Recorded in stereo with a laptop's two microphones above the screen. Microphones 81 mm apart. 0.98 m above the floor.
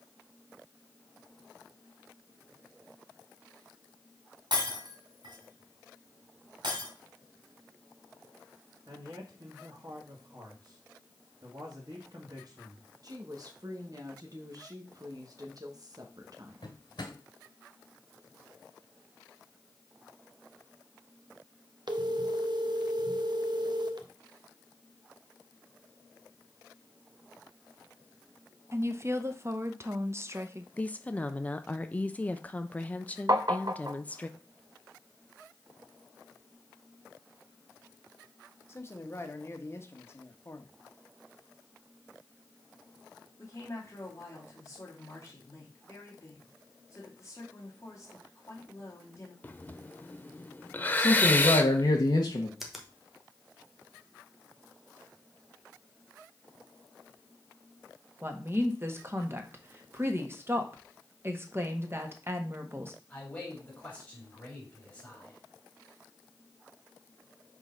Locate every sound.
4.5 s breaking glass: 65° right (ahead or behind), 2.5 m
8.9 s a man speaking: 50° right (ahead or behind), 1.8 m
13.0 s a woman speaking: 45° right (ahead or behind), 0.9 m
16.6 s a drawer: 65° left (ahead or behind), 1.9 m
21.9 s a phone ringing: 65° right (ahead or behind), 0.8 m
28.7 s a woman speaking: 35° right (ahead or behind), 0.7 m
30.8 s a woman speaking: 20° left (ahead or behind), 0.7 m
33.3 s tapping: 55° right (ahead or behind), 0.9 m
38.7 s a man speaking: 30° left (ahead or behind), 1.2 m
43.4 s a woman speaking: 40° left (ahead or behind), 2.5 m
49.4 s breathing: 20° left (ahead or behind), 0.8 m
51.0 s a man speaking: 65° left (ahead or behind), 1.1 m
52.6 s a finger snap: 5° right (ahead or behind), 1.0 m
58.2 s a woman speaking: 30° right (ahead or behind), 1.4 m
63.1 s a man speaking: 20° left (ahead or behind), 3 m